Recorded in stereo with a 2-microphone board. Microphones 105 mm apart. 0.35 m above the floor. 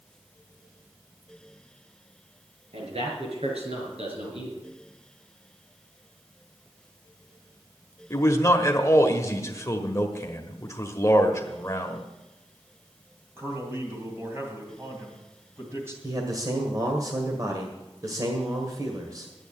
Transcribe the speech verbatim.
And that which hurts not does no evil. It was not at all easy to fill the milk can, which was large and round. Colonel leaned a little more heavily upon him, but Dick's... He had the same long, slender body, the same long feelers,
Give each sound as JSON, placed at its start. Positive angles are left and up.
{"t": 2.7, "sound": "a man speaking", "side_deg": -75, "distance_m": 5.0}
{"t": 8.1, "sound": "a man speaking", "side_deg": 30, "distance_m": 1.3}
{"t": 13.4, "sound": "a man speaking", "side_deg": -25, "distance_m": 2.5}
{"t": 16.0, "sound": "a man speaking", "side_deg": -35, "distance_m": 1.8}